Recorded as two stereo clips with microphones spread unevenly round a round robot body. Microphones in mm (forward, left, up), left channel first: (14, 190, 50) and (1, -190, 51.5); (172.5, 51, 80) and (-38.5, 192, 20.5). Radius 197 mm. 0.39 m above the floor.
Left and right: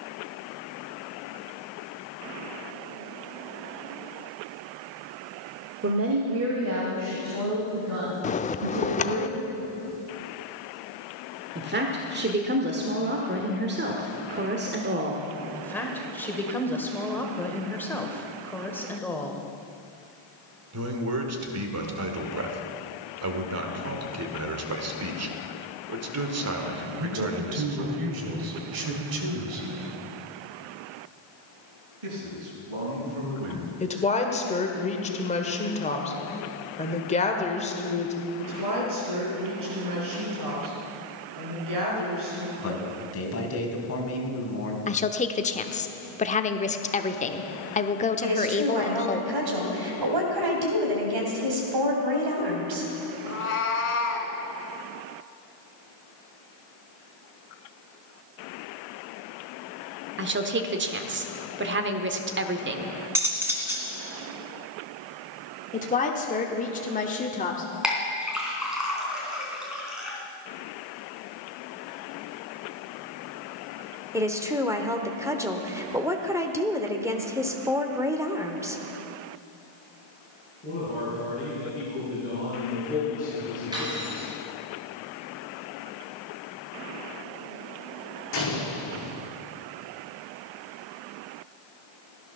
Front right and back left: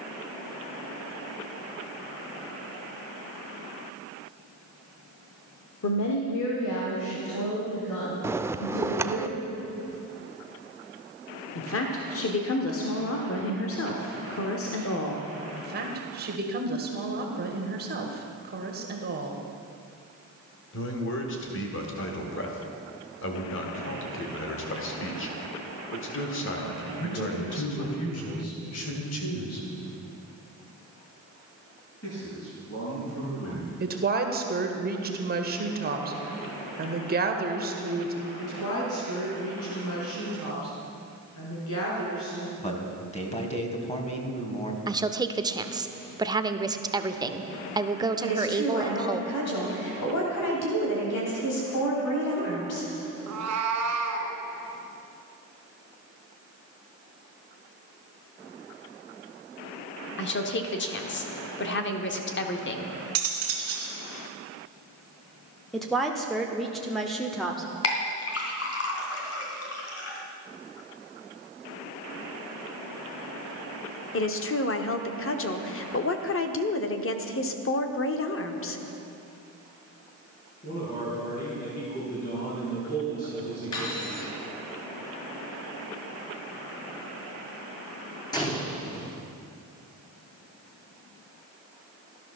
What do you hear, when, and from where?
5.8 s a woman speaking: 45° right, 1.1 m
8.2 s a bell: 130° left, 0.5 m
11.6 s a woman speaking: 45° right, 1.3 m
15.6 s a woman speaking: 170° left, 1.9 m
20.7 s a man speaking: 70° right, 1.7 m
27.0 s a man speaking: 70° right, 2.5 m
32.0 s a man speaking: 90° right, 5 m
33.8 s a woman speaking: 155° left, 1.8 m
38.4 s a woman speaking: 55° right, 6 m
42.6 s a man speaking: 35° left, 3 m
44.9 s a woman speaking: 140° left, 0.9 m
48.2 s a woman speaking: 70° right, 3.5 m
53.3 s a cat meowing: 145° left, 2 m
60.2 s a woman speaking: 60° right, 1.2 m
63.1 s cutlery clinking: 175° right, 2.5 m
65.7 s a woman speaking: 100° left, 1.3 m
67.8 s a clink: 5° right, 3.5 m
74.1 s a woman speaking: 15° right, 1.2 m
80.6 s a man speaking: 20° left, 6.5 m
83.7 s cutlery clinking: 15° right, 4.5 m
88.3 s an explosion: 40° left, 4.5 m